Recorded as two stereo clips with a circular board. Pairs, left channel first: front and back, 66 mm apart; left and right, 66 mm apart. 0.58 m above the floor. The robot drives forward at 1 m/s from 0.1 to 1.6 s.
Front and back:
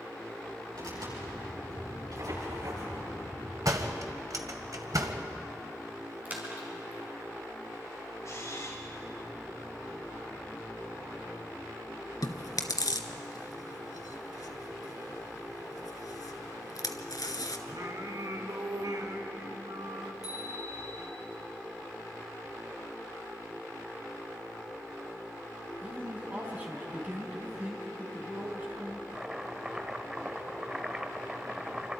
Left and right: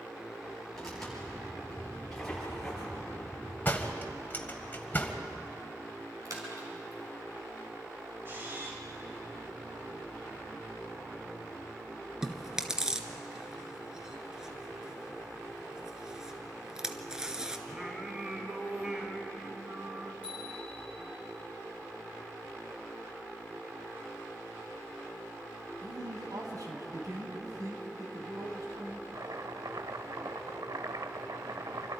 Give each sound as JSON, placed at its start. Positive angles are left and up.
{"t": 0.8, "sound": "tearing paper", "azimuth_deg": 175, "distance_m": 9.0}
{"t": 3.6, "sound": "a door slam", "azimuth_deg": 150, "distance_m": 1.7}
{"t": 6.2, "sound": "a splash", "azimuth_deg": -115, "distance_m": 5.0}
{"t": 8.2, "sound": "a camera shutter", "azimuth_deg": -35, "distance_m": 3.5}
{"t": 12.2, "sound": "chewing", "azimuth_deg": -10, "distance_m": 1.4}
{"t": 17.7, "sound": "singing", "azimuth_deg": -170, "distance_m": 1.7}
{"t": 20.2, "sound": "a bicycle bell", "azimuth_deg": -25, "distance_m": 10.0}
{"t": 25.8, "sound": "a man speaking", "azimuth_deg": -115, "distance_m": 4.0}
{"t": 29.1, "sound": "chopping", "azimuth_deg": -100, "distance_m": 0.7}